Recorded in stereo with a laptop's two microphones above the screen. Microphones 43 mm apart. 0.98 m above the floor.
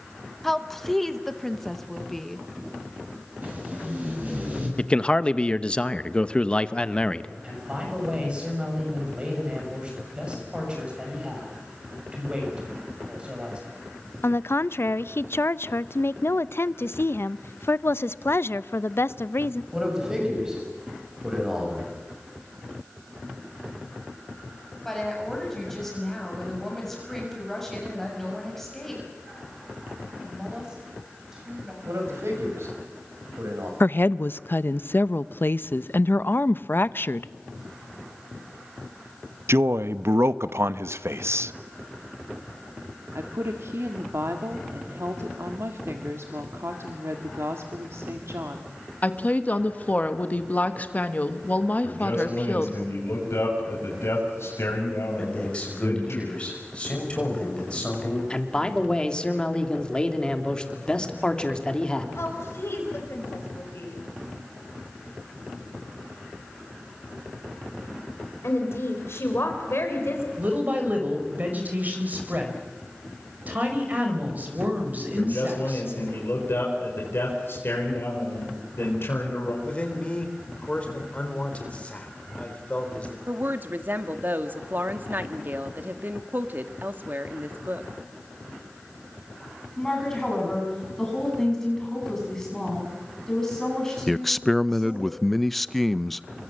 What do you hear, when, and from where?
0.4 s a woman speaking: 5° left (ahead or behind), 1.0 m
3.4 s tape being pulled: 35° right (ahead or behind), 8.5 m
4.8 s a man speaking: 20° left (ahead or behind), 0.6 m
7.4 s a man speaking: 25° right (ahead or behind), 6.5 m
14.2 s a woman speaking: 65° left (ahead or behind), 0.6 m
19.7 s a man speaking: 15° right (ahead or behind), 5.5 m
24.9 s a woman speaking: 5° left (ahead or behind), 6.5 m
30.2 s a woman speaking: 15° right (ahead or behind), 7 m
31.9 s a man speaking: 85° right, 7 m
33.8 s a woman speaking: 55° left (ahead or behind), 0.7 m
39.5 s a man speaking: 80° right, 0.8 m
43.1 s a woman speaking: 80° right, 1.8 m
49.0 s a woman speaking: 35° left (ahead or behind), 1.3 m
51.8 s a man speaking: 85° left, 6.5 m
55.2 s a man speaking: 25° left (ahead or behind), 5.5 m
58.3 s a man speaking: 25° left (ahead or behind), 3 m
62.1 s a woman speaking: 75° left (ahead or behind), 6 m
68.4 s a woman speaking: 70° left (ahead or behind), 3.5 m
70.4 s a woman speaking: 40° right (ahead or behind), 5.5 m
75.2 s a man speaking: 60° left (ahead or behind), 4.5 m
79.7 s a man speaking: 25° left (ahead or behind), 3.5 m
83.3 s a woman speaking: 45° right (ahead or behind), 1.8 m
89.8 s a woman speaking: 10° left (ahead or behind), 7 m
94.1 s a man speaking: 5° left (ahead or behind), 0.5 m